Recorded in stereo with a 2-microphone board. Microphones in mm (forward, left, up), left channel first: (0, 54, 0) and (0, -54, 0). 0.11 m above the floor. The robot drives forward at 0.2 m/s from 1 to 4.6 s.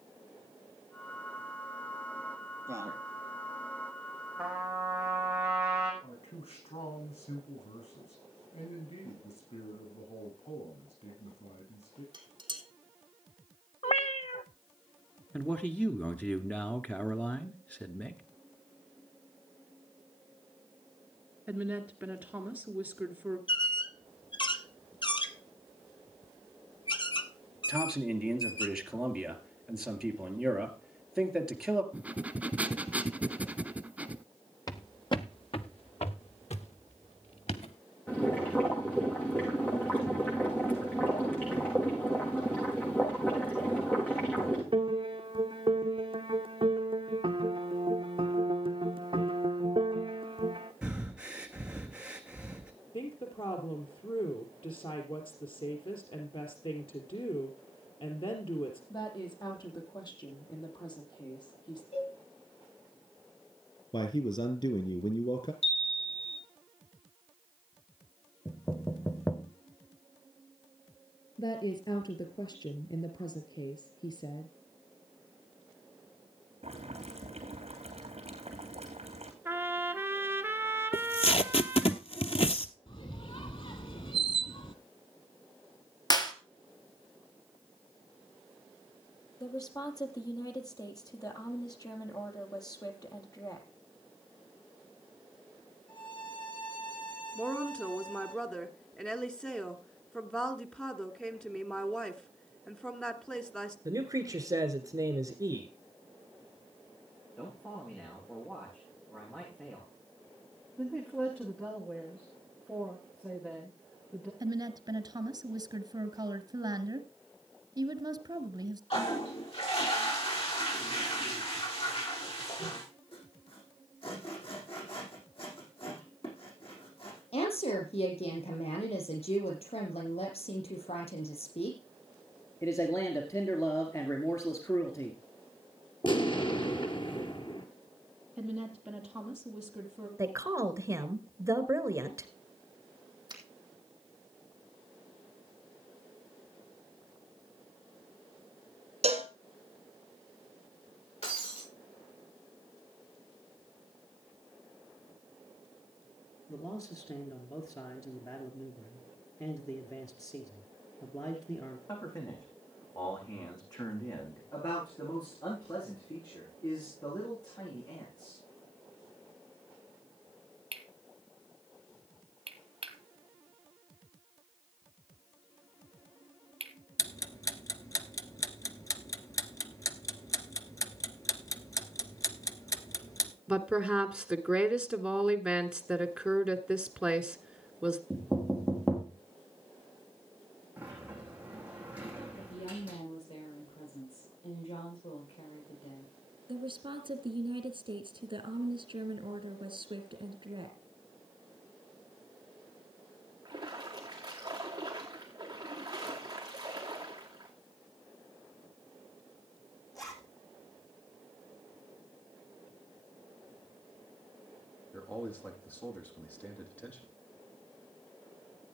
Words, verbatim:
Father. Are two strong, simple verses, and indeed the spirit of the whole poem is dignified and stiff. And what are you going to do now, Caroline? Said Meg. Had Minette been a Thomas whiskered for... Thompson Indians of British Columbia, and some people in Europe, think that to kill a... Think the problem through, decide what's the safest and best thing to do, and then do it. That is out of the question in the present case. He's... Why, he was undoing you when you woke up. That is out of the question in the present case, he said. The response of the United States to the ominous German order was swift and direct. Moronto was my brother, and Eliseo from Val di Pardo came to me, my wife, and from that place thy... The new creature says its name is E. Don't follow me now, or watch, or I might fail. Then they fled to the Delawares, for, say they, the... De Had Minette been a Thomas, a whiskered fur-colored philander, he would most probably have... Answer, he again commanded, as the Jew with trembling lips seemed too frightened to speak. It is a land of tender love and remorseless cruelty. Had Minette been a Thomas, a whiskered fur... They called him the Brilliant. The loss sustained on both sides in the Battle of New Bern and the advanced season obliged the army. Upper finished. All hands turned in. About the most unpleasant feature is the little tiny ants. But perhaps the greatest of all events that occurred at this place was the young man was there in presence, and John's will carried the dead. The response of the United States to the ominous German order was swift and direct. They're always like the soldiers when they stand at attention.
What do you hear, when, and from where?
2.7 s a man speaking: 25° right (ahead or behind), 1.3 m
4.4 s a trumpet: 5° right (ahead or behind), 3.5 m
6.0 s a man speaking: 80° left, 6.5 m
12.1 s dishes clattering: 45° right (ahead or behind), 3 m
13.8 s a cat meowing: 70° left (ahead or behind), 0.7 m
15.3 s a man speaking: 15° left (ahead or behind), 1.2 m
21.5 s a woman speaking: 15° right (ahead or behind), 1.8 m
23.5 s a squeak: 50° left (ahead or behind), 0.9 m
27.7 s a man speaking: 5° right (ahead or behind), 2.5 m
31.9 s breathing: 15° right (ahead or behind), 1.0 m
34.7 s footsteps: 35° left (ahead or behind), 1.4 m; by 37.7 s 75° left (ahead or behind), 2 m
38.1 s boiling: 15° left (ahead or behind), 7.5 m
44.7 s a piano: 55° right (ahead or behind), 1.5 m
50.8 s breathing: 10° right (ahead or behind), 1.5 m
52.9 s a woman speaking: 50° left (ahead or behind), 2 m
58.9 s a woman speaking: 40° left (ahead or behind), 3 m
61.9 s a cowbell: 85° left, 10 m
63.9 s a man speaking: 50° left (ahead or behind), 2 m
65.6 s a chime: 70° left (ahead or behind), 6 m
68.5 s knocking: 20° left (ahead or behind), 0.8 m
71.4 s a woman speaking: 45° left (ahead or behind), 2.5 m
76.6 s boiling: 70° right (ahead or behind), 3 m
79.5 s a trumpet: 20° right (ahead or behind), 1.0 m
80.9 s tape being pulled: 65° left (ahead or behind), 0.7 m
82.9 s a squeak: 55° left (ahead or behind), 1.5 m
86.1 s a clap: 40° left (ahead or behind), 1.7 m
89.4 s a woman speaking: 35° left (ahead or behind), 3 m
95.9 s a violin: 50° left (ahead or behind), 3.5 m
97.3 s a woman speaking: 10° left (ahead or behind), 1.4 m
103.8 s a man speaking: 35° right (ahead or behind), 1.4 m
107.4 s a man speaking: 10° left (ahead or behind), 7.5 m
110.8 s a woman speaking: 10° left (ahead or behind), 7.5 m
114.4 s a woman speaking: 40° right (ahead or behind), 1.3 m
118.9 s a toilet flushing: 65° left (ahead or behind), 7.5 m
123.1 s sawing: 55° left (ahead or behind), 5.5 m
127.3 s a woman speaking: 70° left (ahead or behind), 6 m
132.6 s a man speaking: 30° left (ahead or behind), 1.8 m
136.0 s an explosion: 50° left (ahead or behind), 1.6 m
138.4 s a woman speaking: 5° right (ahead or behind), 3.5 m
140.2 s a woman speaking: 30° right (ahead or behind), 1.4 m
143.3 s a finger snap: 40° right (ahead or behind), 4 m
149.0 s a cowbell: 75° right (ahead or behind), 2 m
151.2 s breaking glass: 70° left (ahead or behind), 9.5 m
156.5 s a man speaking: 30° left (ahead or behind), 2.5 m
161.9 s a man speaking: 35° left (ahead or behind), 8 m
164.5 s a man speaking: 40° left (ahead or behind), 8.5 m
170.7 s cutlery clinking: 65° right (ahead or behind), 1.4 m
177.0 s ticking: 30° left (ahead or behind), 1.0 m
183.5 s a woman speaking: 10° right (ahead or behind), 1.3 m
188.1 s knocking: 5° left (ahead or behind), 3 m
190.8 s a sliding door: 15° right (ahead or behind), 5 m
192.4 s a woman speaking: 75° left (ahead or behind), 9.5 m
196.5 s a woman speaking: 50° right (ahead or behind), 2.5 m
203.4 s a splash: 35° right (ahead or behind), 3 m
209.9 s a zipper: 35° left (ahead or behind), 4 m
214.9 s a man speaking: 15° left (ahead or behind), 4.5 m